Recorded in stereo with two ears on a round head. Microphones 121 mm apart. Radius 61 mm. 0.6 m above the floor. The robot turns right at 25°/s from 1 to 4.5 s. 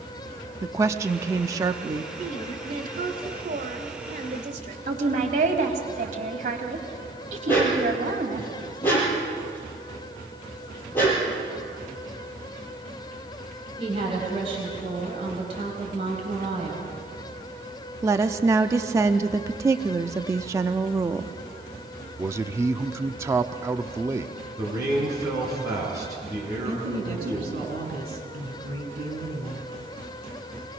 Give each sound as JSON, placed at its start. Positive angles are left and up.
{"t": 0.6, "sound": "a woman speaking", "side_deg": -20, "distance_m": 0.7}
{"t": 2.2, "sound": "a woman speaking", "azimuth_deg": -120, "distance_m": 1.9}
{"t": 4.9, "sound": "a woman speaking", "side_deg": -65, "distance_m": 3.0}
{"t": 7.5, "sound": "a dog barking", "side_deg": 15, "distance_m": 5.0}
{"t": 13.8, "sound": "a woman speaking", "side_deg": -45, "distance_m": 4.5}
{"t": 18.0, "sound": "a woman speaking", "side_deg": -20, "distance_m": 0.6}
{"t": 22.2, "sound": "a man speaking", "side_deg": -20, "distance_m": 0.8}
{"t": 24.6, "sound": "a man speaking", "side_deg": -25, "distance_m": 6.5}
{"t": 26.6, "sound": "a woman speaking", "side_deg": -75, "distance_m": 6.0}